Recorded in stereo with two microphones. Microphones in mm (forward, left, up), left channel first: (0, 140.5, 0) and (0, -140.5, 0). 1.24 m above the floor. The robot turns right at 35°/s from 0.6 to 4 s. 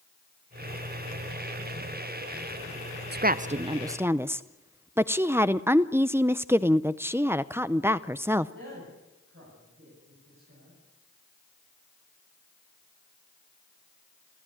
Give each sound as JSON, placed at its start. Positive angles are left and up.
{"t": 3.1, "sound": "a woman speaking", "azimuth_deg": -40, "distance_m": 0.5}
{"t": 8.5, "sound": "a woman speaking", "side_deg": -45, "distance_m": 8.5}